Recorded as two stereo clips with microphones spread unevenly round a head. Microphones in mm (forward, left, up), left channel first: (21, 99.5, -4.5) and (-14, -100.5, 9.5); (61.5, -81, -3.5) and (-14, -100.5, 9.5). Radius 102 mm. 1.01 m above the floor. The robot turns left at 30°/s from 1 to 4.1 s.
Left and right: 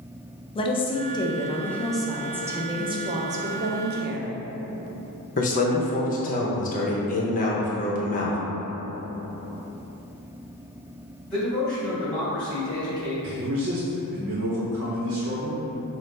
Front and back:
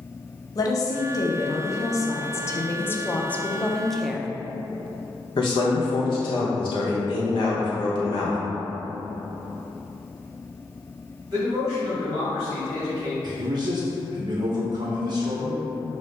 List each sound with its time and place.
0.6 s a woman speaking: 25° left, 0.5 m; by 4.3 s 70° right, 0.5 m
5.4 s a man speaking: 30° left, 0.7 m
11.3 s a man speaking: 165° left, 2.0 m
13.2 s a man speaking: 140° right, 0.6 m